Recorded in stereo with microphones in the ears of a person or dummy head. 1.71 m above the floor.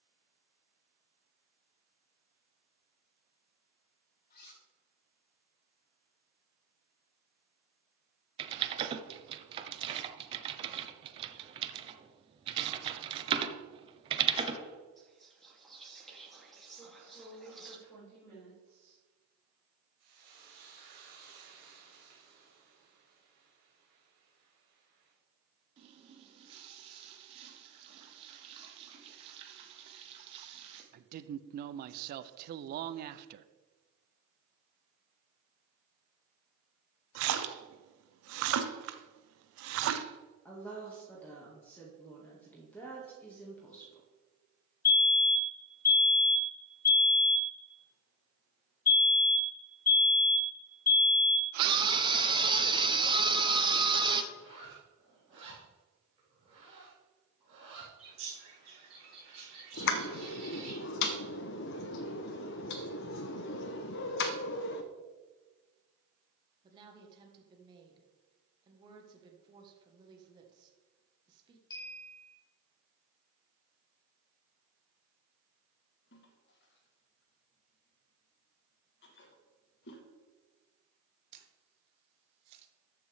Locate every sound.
4.3 s cutlery clinking: 55° left (ahead or behind), 2.5 m
8.4 s typing on a keyboard: 30° right (ahead or behind), 0.9 m
15.0 s whispering: centre (ahead or behind), 2.5 m
16.8 s a woman speaking: 10° left (ahead or behind), 3.5 m
20.0 s frying: 55° right (ahead or behind), 2.5 m
25.8 s a running tap: 35° right (ahead or behind), 1.4 m
30.9 s a man speaking: 50° right (ahead or behind), 0.5 m
37.1 s a splash: 70° right (ahead or behind), 0.9 m
40.5 s a woman speaking: 10° left (ahead or behind), 2 m
44.9 s a fire alarm: 45° left (ahead or behind), 2 m
51.6 s a scream: 30° right (ahead or behind), 0.8 m
54.3 s a zipper: 30° right (ahead or behind), 4.5 m
58.0 s a bird: 45° right (ahead or behind), 5.5 m
59.8 s a pop: 60° left (ahead or behind), 0.9 m
66.6 s a woman speaking: 25° right (ahead or behind), 1.5 m
71.7 s a clink: 20° left (ahead or behind), 1.2 m
76.1 s a toilet flushing: 60° left (ahead or behind), 1.5 m
81.3 s a camera shutter: 35° right (ahead or behind), 1.6 m